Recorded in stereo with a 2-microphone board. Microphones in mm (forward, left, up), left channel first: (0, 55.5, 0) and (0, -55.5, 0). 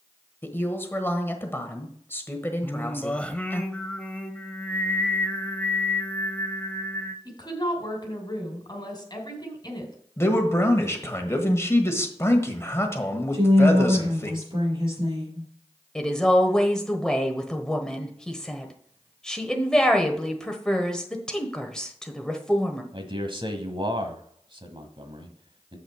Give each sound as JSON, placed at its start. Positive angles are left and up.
{"t": 0.4, "sound": "a woman speaking", "side_deg": 20, "distance_m": 1.3}
{"t": 2.6, "sound": "singing", "side_deg": 10, "distance_m": 0.7}
{"t": 7.2, "sound": "a woman speaking", "side_deg": 40, "distance_m": 2.5}
{"t": 10.2, "sound": "a man speaking", "side_deg": 25, "distance_m": 1.5}
{"t": 13.3, "sound": "a woman speaking", "side_deg": -45, "distance_m": 5.5}
{"t": 15.9, "sound": "a woman speaking", "side_deg": 5, "distance_m": 1.2}
{"t": 22.9, "sound": "a man speaking", "side_deg": -50, "distance_m": 1.5}